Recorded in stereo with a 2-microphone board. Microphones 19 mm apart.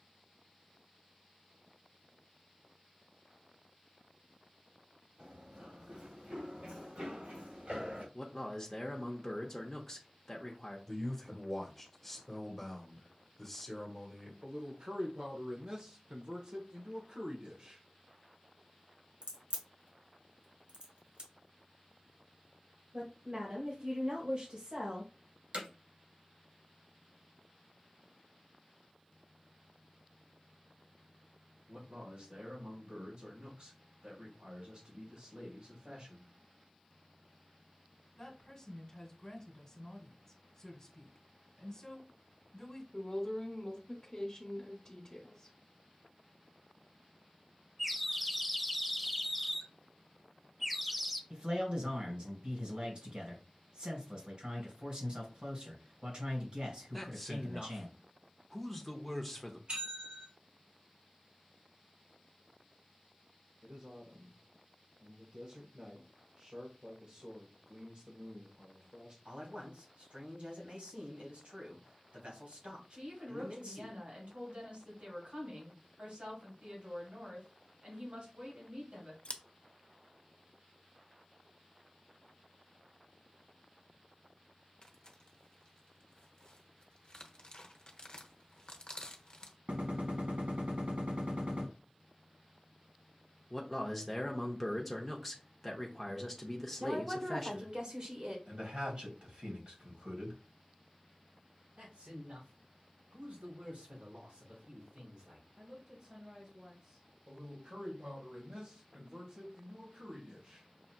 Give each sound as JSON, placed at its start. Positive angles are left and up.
{"t": 5.2, "sound": "running footsteps", "side_deg": -80, "distance_m": 2.5}
{"t": 8.1, "sound": "a man speaking", "side_deg": 15, "distance_m": 0.7}
{"t": 10.9, "sound": "a man speaking", "side_deg": 5, "distance_m": 1.6}
{"t": 14.4, "sound": "a man speaking", "side_deg": -40, "distance_m": 1.1}
{"t": 19.2, "sound": "a crack", "side_deg": -55, "distance_m": 1.6}
{"t": 22.9, "sound": "a woman speaking", "side_deg": -60, "distance_m": 1.4}
{"t": 25.5, "sound": "hammering", "side_deg": -65, "distance_m": 2.0}
{"t": 31.7, "sound": "a man speaking", "side_deg": -60, "distance_m": 2.0}
{"t": 38.2, "sound": "a woman speaking", "side_deg": 20, "distance_m": 1.9}
{"t": 42.9, "sound": "a woman speaking", "side_deg": 15, "distance_m": 1.1}
{"t": 47.8, "sound": "a bird", "side_deg": -5, "distance_m": 0.6}
{"t": 51.3, "sound": "a man speaking", "side_deg": -45, "distance_m": 2.0}
{"t": 56.9, "sound": "a man speaking", "side_deg": 0, "distance_m": 0.7}
{"t": 59.7, "sound": "a bell", "side_deg": -60, "distance_m": 3.0}
{"t": 63.6, "sound": "a man speaking", "side_deg": -55, "distance_m": 1.4}
{"t": 69.2, "sound": "a man speaking", "side_deg": -65, "distance_m": 2.0}
{"t": 72.9, "sound": "a woman speaking", "side_deg": -60, "distance_m": 2.5}
{"t": 79.2, "sound": "scissors", "side_deg": 55, "distance_m": 0.6}
{"t": 84.8, "sound": "tearing paper", "side_deg": 40, "distance_m": 0.9}
{"t": 89.7, "sound": "a gunshot", "side_deg": -80, "distance_m": 1.8}
{"t": 93.5, "sound": "a man speaking", "side_deg": 0, "distance_m": 0.8}
{"t": 96.8, "sound": "a woman speaking", "side_deg": -40, "distance_m": 1.6}
{"t": 98.5, "sound": "a man speaking", "side_deg": -55, "distance_m": 3.0}
{"t": 101.8, "sound": "a man speaking", "side_deg": -70, "distance_m": 4.0}
{"t": 105.6, "sound": "a woman speaking", "side_deg": -45, "distance_m": 1.7}
{"t": 107.3, "sound": "a man speaking", "side_deg": -65, "distance_m": 1.7}